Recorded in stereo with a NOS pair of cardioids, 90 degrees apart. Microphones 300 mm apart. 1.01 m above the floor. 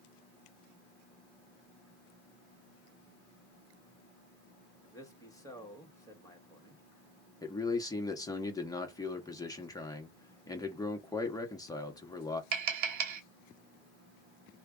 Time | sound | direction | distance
4.8 | a man speaking | 10° left | 1.8 m
7.4 | a man speaking | 10° left | 1.4 m
12.5 | tapping | 65° right | 1.0 m